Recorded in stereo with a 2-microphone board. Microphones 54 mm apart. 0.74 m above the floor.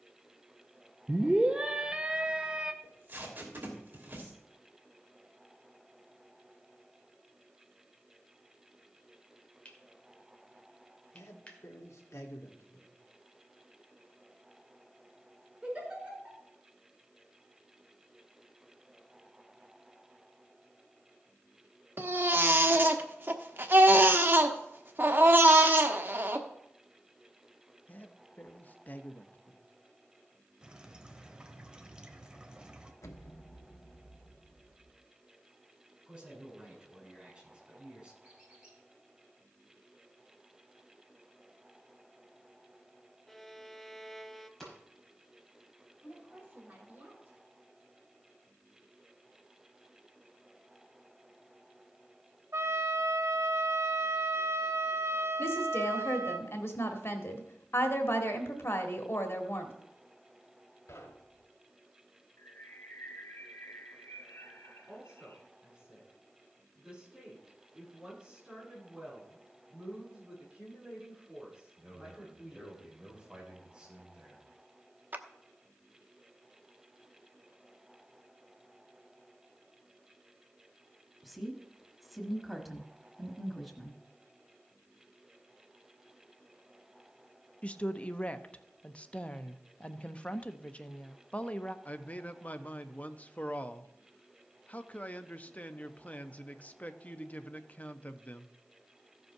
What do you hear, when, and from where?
1.1 s a scream: 20° right (ahead or behind), 0.6 m
2.8 s tape being pulled: 35° right (ahead or behind), 3 m
9.7 s cutlery clinking: 25° left (ahead or behind), 1.9 m
11.1 s a man speaking: 65° left (ahead or behind), 1.8 m
15.6 s a giggle: 15° right (ahead or behind), 5.5 m
22.0 s a baby crying: 40° right (ahead or behind), 1.1 m
27.9 s a man speaking: 30° left (ahead or behind), 0.8 m
30.6 s dripping: 15° right (ahead or behind), 1.1 m
33.0 s an explosion: 65° left (ahead or behind), 1.2 m
36.1 s a man speaking: 15° right (ahead or behind), 6.5 m
38.2 s a squeak: 15° right (ahead or behind), 7.5 m
43.3 s a violin: 5° left (ahead or behind), 0.5 m
44.6 s hammering: 5° left (ahead or behind), 4.5 m
46.0 s a woman speaking: 25° right (ahead or behind), 4 m
52.5 s a trumpet: 70° right (ahead or behind), 1.1 m
55.4 s a woman speaking: 50° left (ahead or behind), 1.7 m
60.9 s knocking: 60° left (ahead or behind), 2.0 m
62.4 s a bird: 55° left (ahead or behind), 1.7 m
64.9 s a woman speaking: 10° right (ahead or behind), 6 m
71.8 s a man speaking: 20° right (ahead or behind), 3.5 m
75.1 s a clap: 35° right (ahead or behind), 0.8 m
81.2 s a woman speaking: centre (ahead or behind), 1.2 m
87.6 s a woman speaking: 25° left (ahead or behind), 0.6 m
91.8 s a man speaking: 30° left (ahead or behind), 0.7 m